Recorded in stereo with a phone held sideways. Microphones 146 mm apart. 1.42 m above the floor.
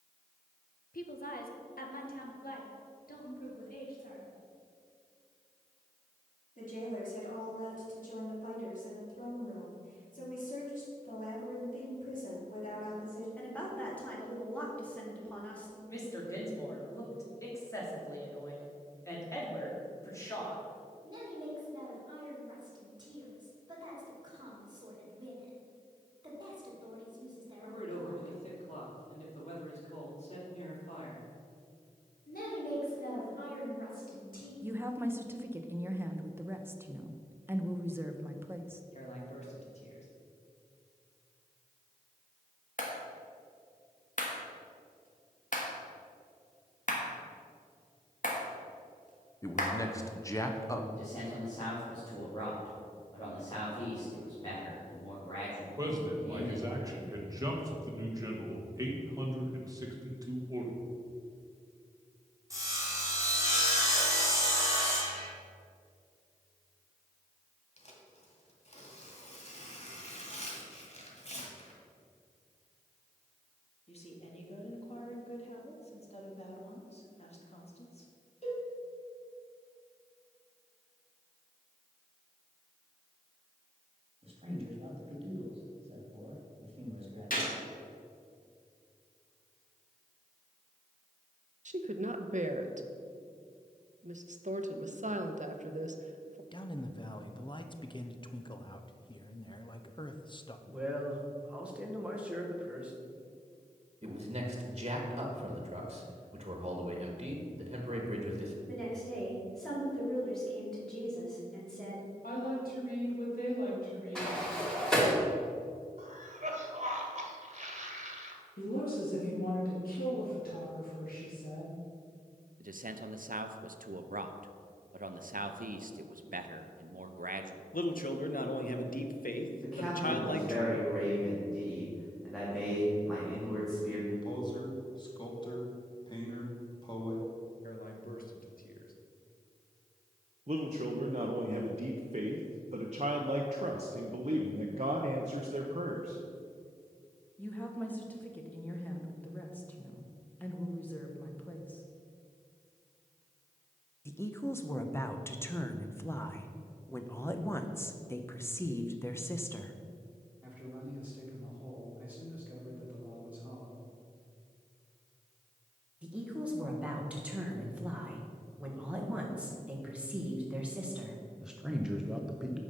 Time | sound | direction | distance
0.9 | a woman speaking | 80° left | 1.0 m
6.6 | a woman speaking | 60° left (ahead or behind) | 3.5 m
13.4 | a woman speaking | 10° left (ahead or behind) | 2.5 m
15.9 | a woman speaking | 20° left (ahead or behind) | 2.5 m
21.0 | a woman speaking | 30° right (ahead or behind) | 3 m
27.6 | a man speaking | 50° left (ahead or behind) | 3 m
32.3 | a woman speaking | 85° left | 3.5 m
34.6 | a woman speaking | 15° right (ahead or behind) | 0.8 m
38.9 | a man speaking | 50° left (ahead or behind) | 2.5 m
42.8 | a clap | 60° left (ahead or behind) | 1.6 m
49.4 | a man speaking | 20° left (ahead or behind) | 0.7 m
50.9 | a man speaking | 30° left (ahead or behind) | 3 m
55.8 | a man speaking | 25° right (ahead or behind) | 1.7 m
62.5 | sawing | 20° right (ahead or behind) | 3.5 m
67.8 | tearing paper | 45° left (ahead or behind) | 1.8 m
73.9 | a woman speaking | 45° left (ahead or behind) | 1.9 m
78.4 | a cowbell | 45° left (ahead or behind) | 3 m
84.2 | a man speaking | 40° right (ahead or behind) | 2.5 m
87.3 | a gunshot | 70° left (ahead or behind) | 2.5 m
91.7 | a woman speaking | 55° right (ahead or behind) | 0.8 m
96.5 | a man speaking | 35° left (ahead or behind) | 0.7 m
100.7 | a man speaking | 10° right (ahead or behind) | 1.6 m
104.0 | a man speaking | 40° right (ahead or behind) | 1.3 m
108.7 | a woman speaking | 5° left (ahead or behind) | 4 m
112.2 | a woman speaking | 85° left | 4 m
114.2 | a sliding door | 5° left (ahead or behind) | 2.5 m
116.0 | a cough | 50° right (ahead or behind) | 1.9 m
118.6 | a woman speaking | 85° left | 2 m
122.6 | a man speaking | 65° right (ahead or behind) | 0.7 m
127.7 | a man speaking | 70° left (ahead or behind) | 0.9 m
129.6 | a man speaking | centre (ahead or behind) | 2 m
134.1 | a man speaking | 30° left (ahead or behind) | 2 m
137.6 | a man speaking | 75° left (ahead or behind) | 1.0 m
140.5 | a man speaking | 50° right (ahead or behind) | 0.7 m
147.4 | a woman speaking | 10° left (ahead or behind) | 1.4 m
154.1 | a woman speaking | 15° left (ahead or behind) | 0.8 m
160.4 | a man speaking | 10° right (ahead or behind) | 3 m
166.0 | a woman speaking | 10° right (ahead or behind) | 1.7 m
171.4 | a man speaking | 5° right (ahead or behind) | 0.8 m